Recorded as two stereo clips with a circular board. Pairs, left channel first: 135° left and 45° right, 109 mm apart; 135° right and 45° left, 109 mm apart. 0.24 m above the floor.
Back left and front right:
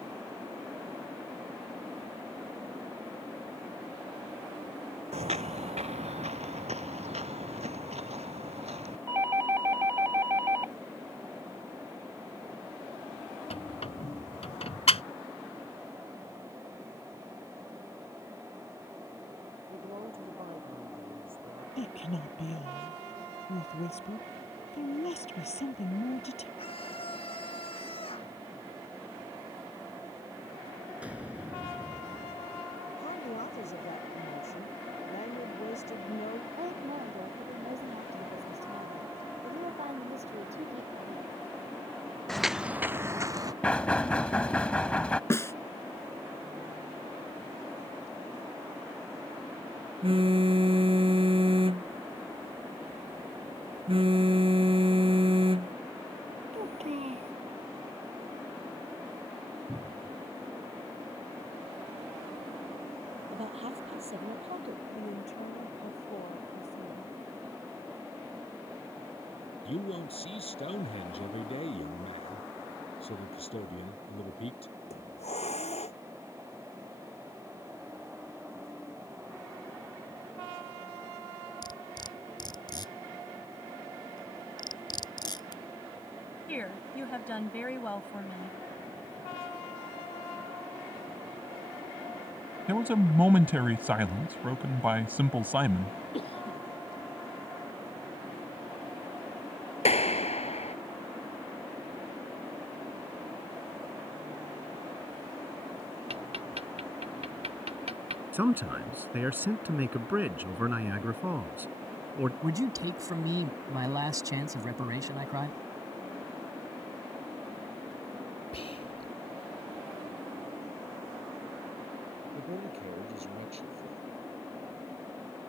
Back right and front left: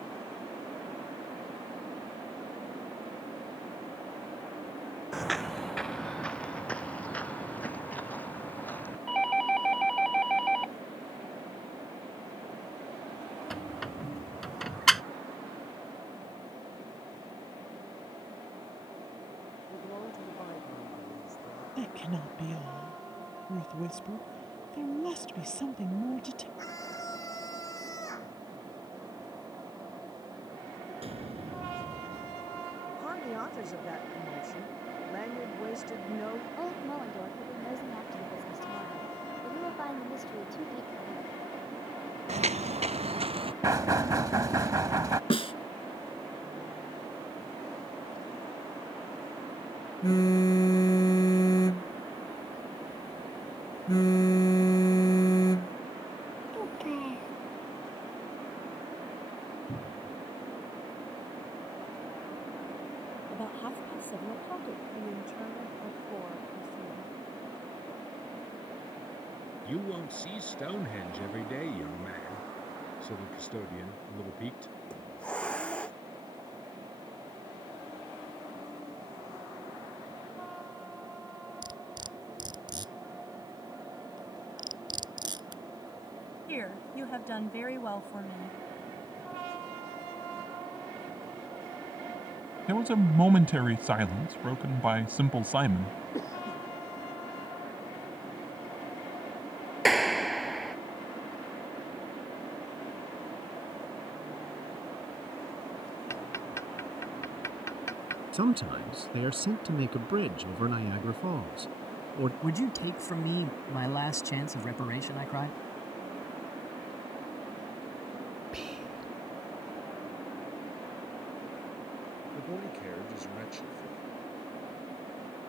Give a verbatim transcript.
It cannot be all, Ruth whispered. There must be something more to tell. On the authors of that promotion, Lanyard wasted no... Eric Mullendorf had been nosing after the business tomorrow, but he would find the mystery too deep for him. Mm. Mm. Okay. About half past seven o'clock at the internal of four, Christina. You won't see Stonehenge every day, young man, said the custodian, a little piqued. Here, you have done very well for me. There was a momentary silence, broken by Simple Simon. Sometimes they are sent to make a bridge over Niagara Falls. Or would you take from me my last chance of reparation, I cried. The carriage is not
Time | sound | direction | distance
5.1 | footsteps | 40° right | ?
9.1 | a doorbell | 55° right | ?
13.5 | a squeak | 135° left | ?
19.7 | a woman speaking | 80° right | ?
21.8 | a woman speaking | 140° left | ?
26.6 | a scream | 165° left | ?
31.0 | an explosion | 30° left | ?
32.9 | a woman speaking | 130° left | ?
36.6 | a woman speaking | 50° right | ?
42.3 | footsteps | 50° left | ?
43.6 | knocking | 65° left | ?
45.3 | a snare drum | 160° right | ?
50.0 | a phone buzzing | 80° right | ?
56.5 | a child speaking | 50° right | ?
59.7 | a cupboard door | 130° right | ?
63.3 | a woman speaking | 60° right | ?
64.9 | a woman speaking | 125° left | ?
69.7 | a man speaking | 145° left | ?
74.9 | a hiss | 145° left | ?
81.6 | cutlery clinking | 90° left | ?
86.5 | a woman speaking | 170° right | ?
92.7 | a man speaking | 5° right | ?
96.1 | a cough | 165° left | ?
99.8 | a clap | 135° left | ?
106.1 | ticking | 70° right | ?
108.3 | a man speaking | 25° left | ?
112.4 | a man speaking | 85° right | ?
118.5 | whispering | 130° left | ?
122.3 | a man speaking | 40° right | ?